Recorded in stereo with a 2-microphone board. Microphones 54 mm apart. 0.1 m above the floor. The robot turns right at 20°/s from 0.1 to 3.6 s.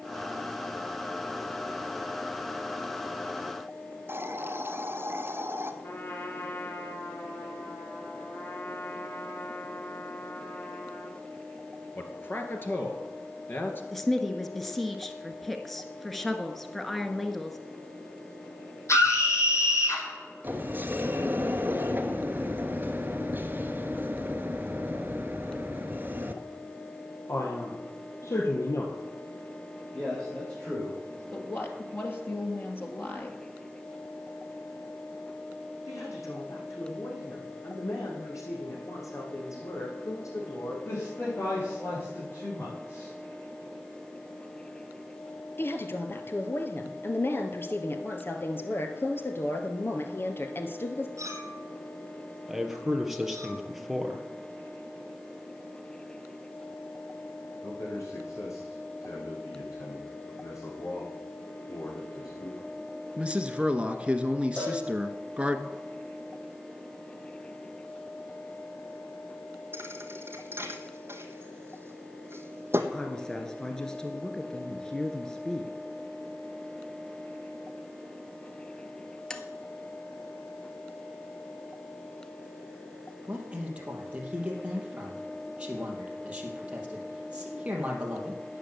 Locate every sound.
3.9 s a hiss: 45° right (ahead or behind), 0.9 m
5.8 s a trumpet: 60° left (ahead or behind), 5 m
11.9 s a man speaking: 40° left (ahead or behind), 2 m
13.9 s a woman speaking: 5° left (ahead or behind), 1.3 m
18.9 s a scream: 60° left (ahead or behind), 4.5 m
20.4 s a sliding door: 35° right (ahead or behind), 1.2 m
27.3 s a man speaking: 60° left (ahead or behind), 2 m
29.9 s a man speaking: 15° left (ahead or behind), 7.5 m
31.3 s a woman speaking: 40° left (ahead or behind), 2.5 m
35.9 s a woman speaking: 70° left (ahead or behind), 5.5 m
40.9 s a man speaking: 45° left (ahead or behind), 7.5 m
45.6 s a woman speaking: 40° left (ahead or behind), 1.9 m
51.2 s a clink: 65° right (ahead or behind), 2.5 m
52.5 s a man speaking: 5° right (ahead or behind), 1.8 m
57.6 s a man speaking: 65° left (ahead or behind), 7 m
63.2 s a man speaking: 20° right (ahead or behind), 1.2 m
64.6 s a cowbell: 15° left (ahead or behind), 5 m
69.7 s a thud: 45° right (ahead or behind), 1.5 m
72.9 s a woman speaking: 10° left (ahead or behind), 1.5 m
79.3 s tapping: 10° left (ahead or behind), 1.4 m
83.3 s a man speaking: 25° right (ahead or behind), 3.5 m